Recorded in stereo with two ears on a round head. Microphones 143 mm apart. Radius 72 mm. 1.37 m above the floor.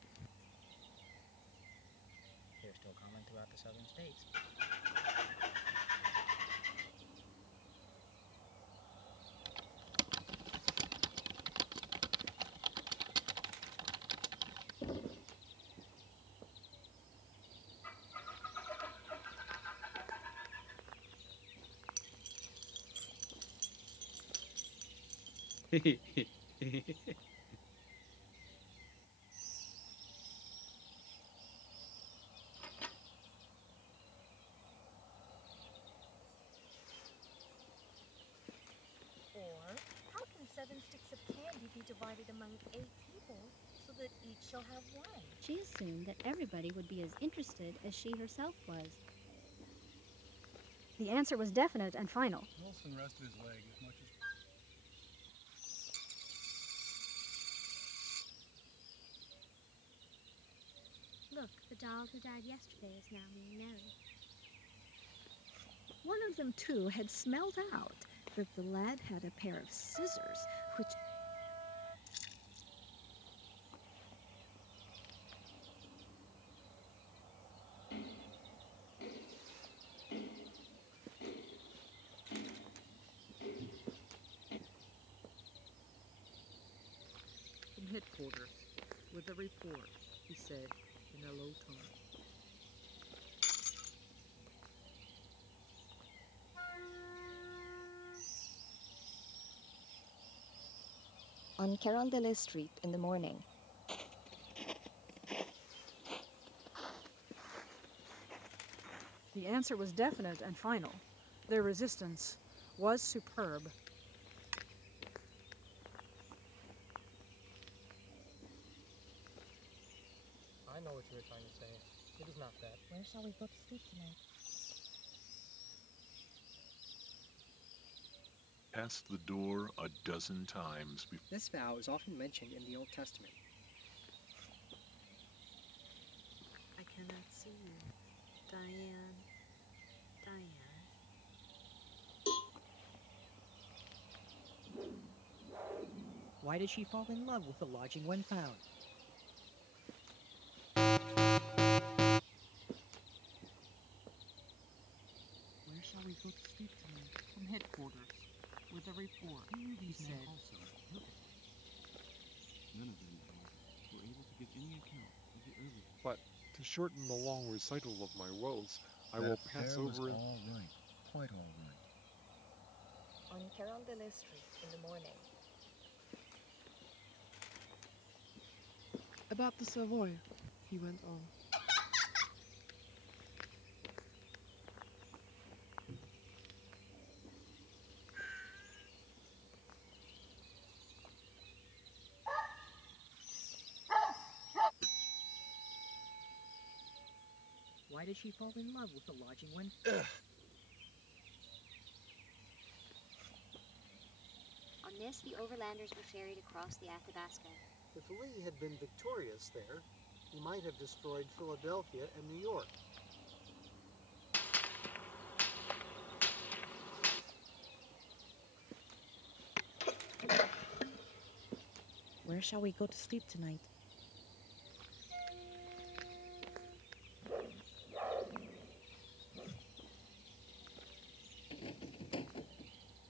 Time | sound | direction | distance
2.6 | a man speaking | 75° left (ahead or behind) | ?
4.3 | a squeak | 45° left (ahead or behind) | ?
9.4 | typing on a keyboard | 25° right (ahead or behind) | ?
14.8 | knocking | 25° left (ahead or behind) | ?
17.8 | a squeak | 10° left (ahead or behind) | ?
22.0 | keys jangling | 25° right (ahead or behind) | ?
25.7 | laughter | 70° left (ahead or behind) | ?
32.6 | a microwave | 10° left (ahead or behind) | ?
39.3 | a woman speaking | centre (ahead or behind) | ?
45.4 | a woman speaking | 40° right (ahead or behind) | ?
51.0 | a woman speaking | 15° right (ahead or behind) | ?
52.6 | a man speaking | 50° right (ahead or behind) | ?
54.2 | a flute | 5° left (ahead or behind) | ?
55.9 | a dropped coin | 75° right (ahead or behind) | ?
61.3 | a woman speaking | 70° left (ahead or behind) | ?
66.0 | a woman speaking | 60° left (ahead or behind) | ?
69.9 | a trumpet | 35° right (ahead or behind) | ?
72.1 | a splash | 80° left | ?
77.9 | ticking | 65° left (ahead or behind) | ?
83.6 | a cupboard door | 75° right (ahead or behind) | ?
87.8 | a woman speaking | 20° right (ahead or behind) | ?
93.4 | breaking glass | 80° left | ?
96.5 | a flute | 25° left (ahead or behind) | ?
101.6 | a woman speaking | 30° left (ahead or behind) | ?
103.9 | footsteps | 5° left (ahead or behind) | ?
109.3 | a woman speaking | 20° right (ahead or behind) | ?
114.5 | a ringtone | 15° right (ahead or behind) | ?
120.7 | a man speaking | 30° right (ahead or behind) | ?
122.9 | a woman speaking | 25° right (ahead or behind) | ?
128.7 | a man speaking | centre (ahead or behind) | ?
131.3 | a man speaking | 55° left (ahead or behind) | ?
136.8 | a woman speaking | 90° left | ?
142.3 | a cowbell | 35° left (ahead or behind) | ?
144.7 | a whoosh | 15° right (ahead or behind) | ?
146.4 | a man speaking | 40° right (ahead or behind) | ?
150.8 | an alarm | 5° left (ahead or behind) | ?
155.7 | a woman speaking | 55° right (ahead or behind) | ?
157.4 | a woman speaking | 20° right (ahead or behind) | ?
159.5 | a man speaking | 35° right (ahead or behind) | ?
162.7 | a man speaking | 50° left (ahead or behind) | ?
166.0 | a man speaking | 5° right (ahead or behind) | ?
169.2 | a man speaking | 90° left | ?
173.3 | a woman speaking | 10° right (ahead or behind) | ?
179.3 | a woman speaking | 60° left (ahead or behind) | ?
181.5 | laughter | 85° left | ?
185.9 | a cupboard door | 40° right (ahead or behind) | ?
188.1 | a cat meowing | 5° right (ahead or behind) | ?
192.3 | a dog barking | centre (ahead or behind) | ?
194.8 | a bell | 50° right (ahead or behind) | ?
197.9 | a man speaking | 75° left (ahead or behind) | ?
199.8 | a gasp | 80° right | ?
204.8 | a woman speaking | centre (ahead or behind) | ?
207.9 | a man speaking | 25° right (ahead or behind) | ?
214.3 | a gunshot | 10° left (ahead or behind) | ?
219.6 | a sneeze | 40° left (ahead or behind) | ?
222.3 | a woman speaking | 45° left (ahead or behind) | ?
225.1 | a flute | 55° right (ahead or behind) | ?
227.2 | a whoosh | 10° right (ahead or behind) | ?
231.5 | a rattle | 35° left (ahead or behind) | ?